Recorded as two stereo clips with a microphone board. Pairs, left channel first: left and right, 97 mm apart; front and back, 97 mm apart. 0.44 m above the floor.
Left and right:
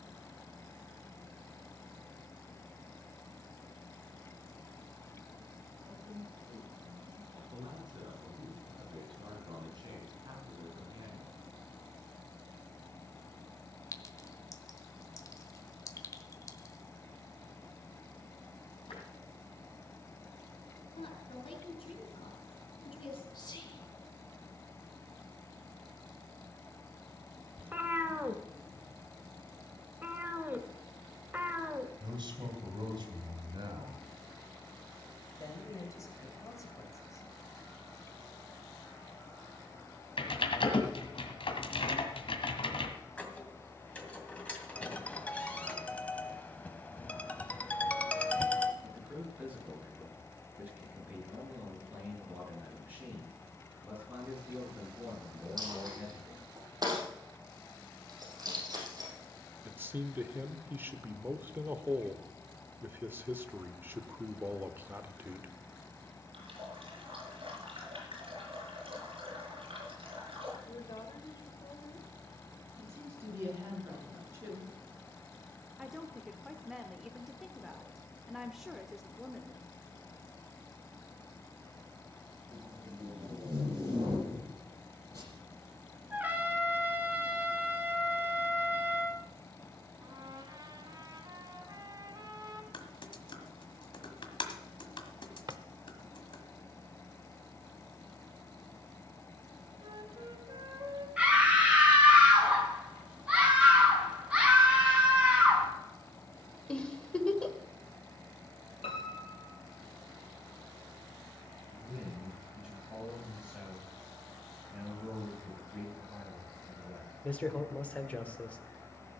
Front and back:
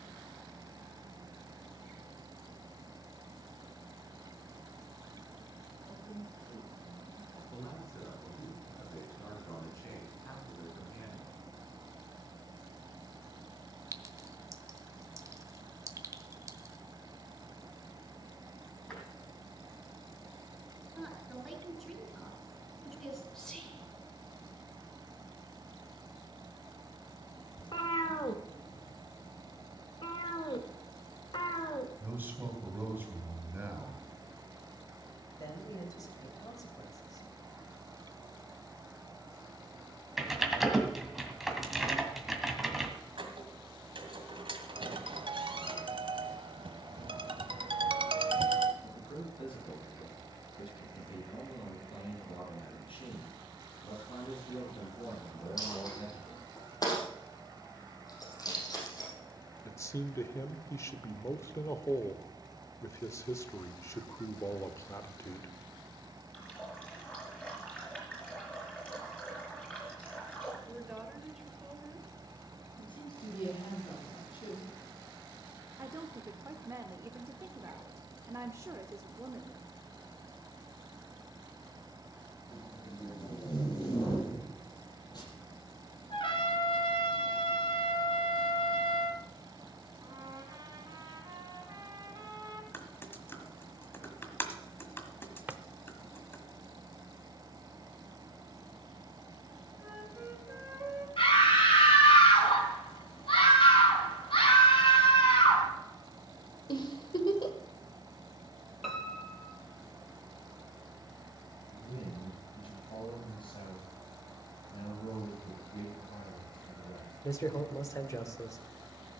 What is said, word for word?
No smoke arose from him now. Then we anticipate consequences. Improved physical control, which can complete only on the plane of automatic machining, must find its field of employment more and more technical. It seemed to him he should be most in a hole if his history should prove all a platitude. Your daughter, did you call her? It seems to be a handsome one, too. I don't think it quite manly even to think about it, and I'm sure it isn't womanly. Mister Holt must have justice.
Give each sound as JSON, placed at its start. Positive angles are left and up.
{"t": 5.8, "sound": "a woman speaking", "azimuth_deg": -70, "distance_m": 8.0}
{"t": 7.5, "sound": "a man speaking", "azimuth_deg": -55, "distance_m": 4.5}
{"t": 13.9, "sound": "a clink", "azimuth_deg": 130, "distance_m": 1.2}
{"t": 18.9, "sound": "tapping", "azimuth_deg": 85, "distance_m": 5.5}
{"t": 20.9, "sound": "a woman speaking", "azimuth_deg": 90, "distance_m": 5.0}
{"t": 23.3, "sound": "whispering", "azimuth_deg": 85, "distance_m": 1.7}
{"t": 27.6, "sound": "a cat meowing", "azimuth_deg": -25, "distance_m": 1.0}
{"t": 32.0, "sound": "a man speaking", "azimuth_deg": -115, "distance_m": 3.0}
{"t": 35.4, "sound": "a man speaking", "azimuth_deg": 40, "distance_m": 2.5}
{"t": 40.2, "sound": "typing on a keyboard", "azimuth_deg": 95, "distance_m": 1.9}
{"t": 43.2, "sound": "a squeak", "azimuth_deg": 165, "distance_m": 2.5}
{"t": 44.8, "sound": "a ringtone", "azimuth_deg": 160, "distance_m": 0.9}
{"t": 48.8, "sound": "a man speaking", "azimuth_deg": -20, "distance_m": 6.0}
{"t": 55.6, "sound": "a dropped coin", "azimuth_deg": -45, "distance_m": 4.0}
{"t": 59.6, "sound": "a man speaking", "azimuth_deg": -35, "distance_m": 1.1}
{"t": 66.3, "sound": "a running tap", "azimuth_deg": -75, "distance_m": 4.5}
{"t": 70.7, "sound": "a woman speaking", "azimuth_deg": 95, "distance_m": 1.8}
{"t": 72.8, "sound": "a woman speaking", "azimuth_deg": -30, "distance_m": 5.5}
{"t": 75.8, "sound": "a woman speaking", "azimuth_deg": -175, "distance_m": 0.8}
{"t": 82.5, "sound": "tape being pulled", "azimuth_deg": -45, "distance_m": 7.5}
{"t": 86.1, "sound": "a trumpet", "azimuth_deg": -20, "distance_m": 2.0}
{"t": 90.0, "sound": "a trumpet", "azimuth_deg": -135, "distance_m": 2.0}
{"t": 92.7, "sound": "typing on a keyboard", "azimuth_deg": 65, "distance_m": 1.6}
{"t": 95.5, "sound": "a drawer", "azimuth_deg": -115, "distance_m": 0.6}
{"t": 99.8, "sound": "a flute", "azimuth_deg": -115, "distance_m": 2.5}
{"t": 101.2, "sound": "a scream", "azimuth_deg": -15, "distance_m": 5.0}
{"t": 106.7, "sound": "a giggle", "azimuth_deg": 10, "distance_m": 1.7}
{"t": 108.8, "sound": "a piano", "azimuth_deg": 90, "distance_m": 2.0}
{"t": 111.7, "sound": "a man speaking", "azimuth_deg": -10, "distance_m": 3.0}
{"t": 117.2, "sound": "a man speaking", "azimuth_deg": 25, "distance_m": 1.4}